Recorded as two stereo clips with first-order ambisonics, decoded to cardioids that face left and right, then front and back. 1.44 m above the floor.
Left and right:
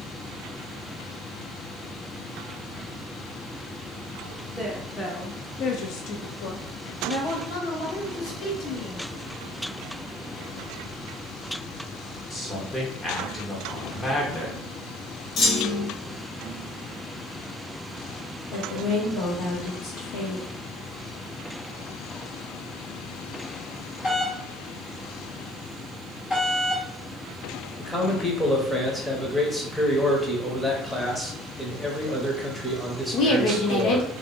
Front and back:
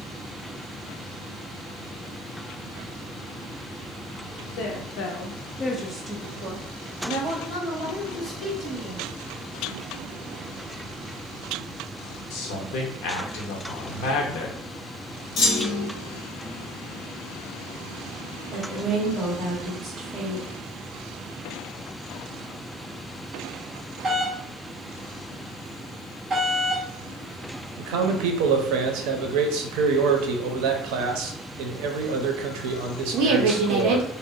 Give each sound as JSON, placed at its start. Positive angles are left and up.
{"t": 4.5, "sound": "a woman speaking", "azimuth_deg": 5, "distance_m": 0.8}
{"t": 7.5, "sound": "a woman speaking", "azimuth_deg": 100, "distance_m": 1.0}
{"t": 12.3, "sound": "a man speaking", "azimuth_deg": 20, "distance_m": 0.8}
{"t": 15.4, "sound": "a clunk", "azimuth_deg": 45, "distance_m": 0.8}
{"t": 18.5, "sound": "a woman speaking", "azimuth_deg": 110, "distance_m": 0.9}
{"t": 24.0, "sound": "a doorbell", "azimuth_deg": 130, "distance_m": 0.9}
{"t": 27.8, "sound": "a man speaking", "azimuth_deg": 175, "distance_m": 0.6}
{"t": 33.1, "sound": "a woman speaking", "azimuth_deg": 140, "distance_m": 0.6}